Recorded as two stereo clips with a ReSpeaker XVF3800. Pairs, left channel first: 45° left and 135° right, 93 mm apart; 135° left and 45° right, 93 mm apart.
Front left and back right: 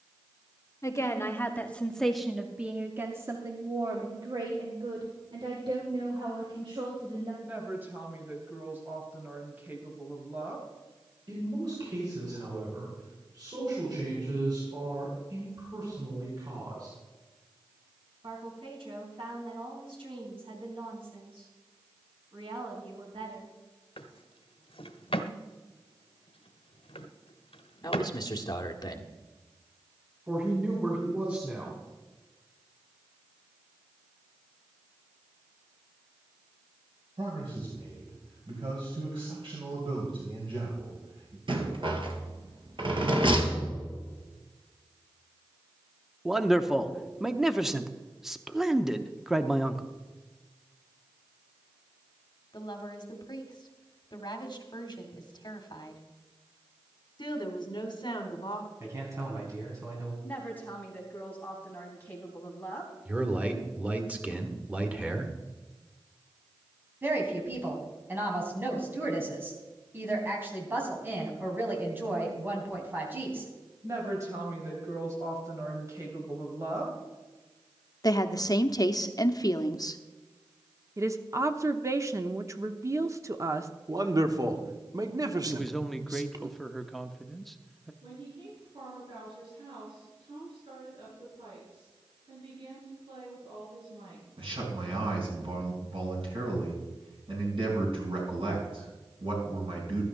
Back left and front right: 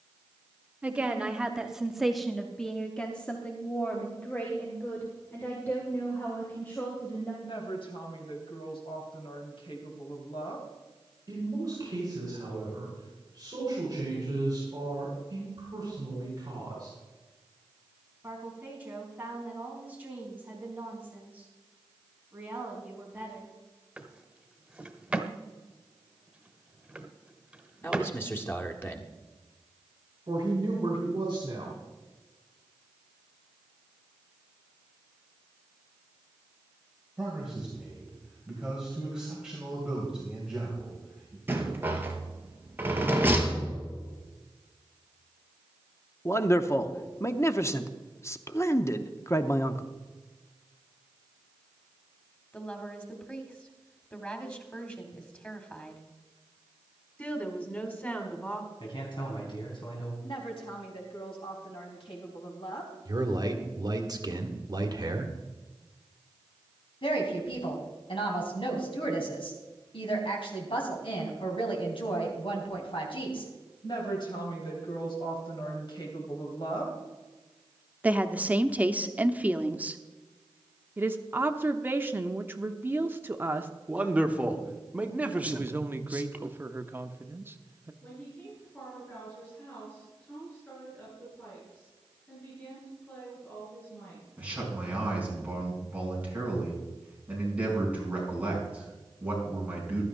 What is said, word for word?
Again, I had that sensation of being against something warm and great and good, and I don't know how I controlled it enough. Never tell me that girls often are incapable of love. In most cases, however, social changes are impersonally caused. How is mister Stoddard then? For he knew where he was now. Progress is made because to exceptional ability in general, Wonderful! Magnificent! Splendid! Cried my uncle. Still there was no sound of off. I can't tell, my dear, until I know. Never tell me that girls often are incapable of love. You're light, light skin, light hair. Very few people, and almost no stewardesses, either actually bustle in or really enjoy one point five Gs. Never tell me that girls often are incapable of love. They had the same tastes and feelings. It is observation which reveals to us. Wonderful! Magnificent! She was only grateful for her confidence. When he came to Farmer Bowser's house, Tom started up the pipes and began to play with all his might. I shut my eyes involuntarily and endeavored to recollect what were my duties.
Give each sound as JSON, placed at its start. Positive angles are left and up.
{"t": 0.8, "sound": "a woman speaking", "azimuth_deg": 20, "distance_m": 1.4}
{"t": 7.4, "sound": "a woman speaking", "azimuth_deg": 155, "distance_m": 3.5}
{"t": 11.3, "sound": "a man speaking", "azimuth_deg": -90, "distance_m": 6.0}
{"t": 18.2, "sound": "a woman speaking", "azimuth_deg": -115, "distance_m": 4.5}
{"t": 24.0, "sound": "a drawer", "azimuth_deg": 35, "distance_m": 1.0}
{"t": 27.8, "sound": "a man speaking", "azimuth_deg": 75, "distance_m": 1.5}
{"t": 30.3, "sound": "a woman speaking", "azimuth_deg": -70, "distance_m": 3.0}
{"t": 37.2, "sound": "a man speaking", "azimuth_deg": -125, "distance_m": 3.0}
{"t": 41.5, "sound": "a rattle", "azimuth_deg": -110, "distance_m": 1.9}
{"t": 46.2, "sound": "a man speaking", "azimuth_deg": 140, "distance_m": 0.8}
{"t": 52.5, "sound": "a woman speaking", "azimuth_deg": 65, "distance_m": 1.9}
{"t": 57.2, "sound": "a woman speaking", "azimuth_deg": 65, "distance_m": 2.0}
{"t": 58.8, "sound": "a man speaking", "azimuth_deg": 165, "distance_m": 4.0}
{"t": 60.2, "sound": "a woman speaking", "azimuth_deg": 115, "distance_m": 4.0}
{"t": 63.0, "sound": "a man speaking", "azimuth_deg": -65, "distance_m": 1.7}
{"t": 67.0, "sound": "a woman speaking", "azimuth_deg": 155, "distance_m": 3.5}
{"t": 73.8, "sound": "a woman speaking", "azimuth_deg": 170, "distance_m": 3.5}
{"t": 78.0, "sound": "a woman speaking", "azimuth_deg": 20, "distance_m": 0.8}
{"t": 81.0, "sound": "a woman speaking", "azimuth_deg": -100, "distance_m": 0.9}
{"t": 83.9, "sound": "a man speaking", "azimuth_deg": -110, "distance_m": 1.1}
{"t": 85.5, "sound": "a man speaking", "azimuth_deg": -40, "distance_m": 0.8}
{"t": 88.0, "sound": "a woman speaking", "azimuth_deg": -155, "distance_m": 6.5}
{"t": 94.4, "sound": "a man speaking", "azimuth_deg": -120, "distance_m": 5.0}